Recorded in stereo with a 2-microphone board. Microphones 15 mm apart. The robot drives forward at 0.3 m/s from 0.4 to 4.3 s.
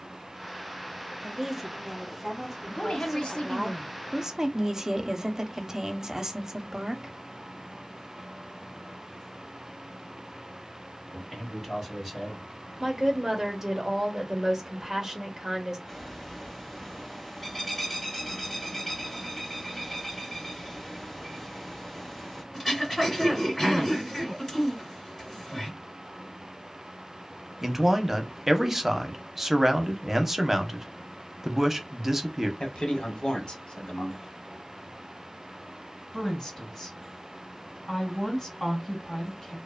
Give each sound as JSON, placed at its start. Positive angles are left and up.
{"t": 1.2, "sound": "a woman speaking", "side_deg": -25, "distance_m": 0.6}
{"t": 2.7, "sound": "a woman speaking", "side_deg": 65, "distance_m": 1.1}
{"t": 4.1, "sound": "a woman speaking", "side_deg": -30, "distance_m": 0.6}
{"t": 11.1, "sound": "a man speaking", "side_deg": 5, "distance_m": 1.7}
{"t": 12.8, "sound": "a woman speaking", "side_deg": -30, "distance_m": 0.9}
{"t": 15.9, "sound": "a bird", "side_deg": 10, "distance_m": 1.1}
{"t": 22.5, "sound": "throat clearing", "side_deg": 15, "distance_m": 2.0}
{"t": 27.6, "sound": "a man speaking", "side_deg": -20, "distance_m": 0.6}
{"t": 32.6, "sound": "a man speaking", "side_deg": 70, "distance_m": 1.0}
{"t": 36.1, "sound": "a woman speaking", "side_deg": 25, "distance_m": 1.9}